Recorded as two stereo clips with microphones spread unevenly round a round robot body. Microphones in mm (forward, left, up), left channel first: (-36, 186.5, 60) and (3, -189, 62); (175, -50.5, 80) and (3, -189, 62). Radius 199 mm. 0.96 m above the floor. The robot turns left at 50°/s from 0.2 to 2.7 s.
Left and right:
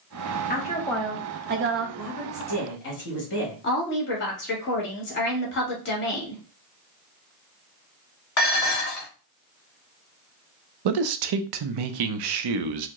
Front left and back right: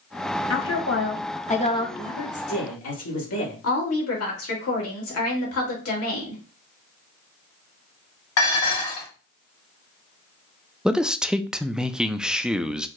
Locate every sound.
0.5 s a woman speaking: 30° left, 1.4 m; by 1.9 s 40° right, 1.4 m
2.0 s a woman speaking: 75° left, 2 m; by 3.5 s 35° left, 2 m
3.6 s a woman speaking: 35° left, 2 m
8.4 s dishes clattering: 45° left, 2.5 m
10.8 s a man speaking: 55° right, 0.7 m